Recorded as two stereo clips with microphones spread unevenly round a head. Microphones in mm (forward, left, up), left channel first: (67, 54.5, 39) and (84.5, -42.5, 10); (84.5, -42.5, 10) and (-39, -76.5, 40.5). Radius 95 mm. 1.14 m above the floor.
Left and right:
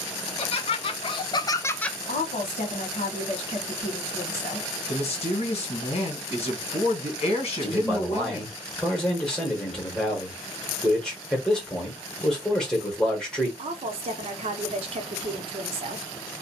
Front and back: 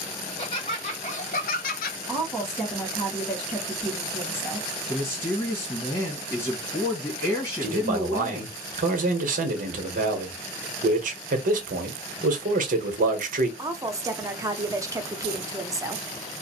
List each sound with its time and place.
0.3 s laughter: 80° left, 1.4 m; by 2.0 s 10° left, 0.6 m
2.1 s a woman speaking: 100° left, 1.0 m
4.9 s a man speaking: 85° left, 1.3 m
7.6 s a man speaking: 165° right, 1.0 m
13.6 s a woman speaking: 95° right, 0.7 m